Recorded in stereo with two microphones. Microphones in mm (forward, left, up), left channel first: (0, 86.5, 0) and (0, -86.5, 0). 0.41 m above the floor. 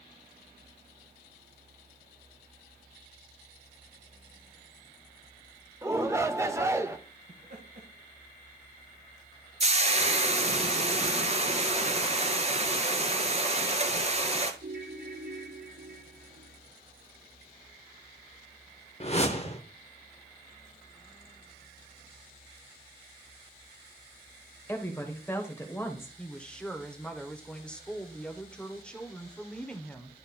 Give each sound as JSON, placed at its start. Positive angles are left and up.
{"t": 5.8, "sound": "a shout", "side_deg": -15, "distance_m": 0.8}
{"t": 7.3, "sound": "laughter", "side_deg": -70, "distance_m": 2.0}
{"t": 9.6, "sound": "frying", "side_deg": -40, "distance_m": 1.1}
{"t": 14.6, "sound": "a ringtone", "side_deg": -75, "distance_m": 6.0}
{"t": 19.0, "sound": "a whoosh", "side_deg": 40, "distance_m": 0.9}
{"t": 24.7, "sound": "a woman speaking", "side_deg": 15, "distance_m": 1.4}
{"t": 26.2, "sound": "a woman speaking", "side_deg": 5, "distance_m": 1.1}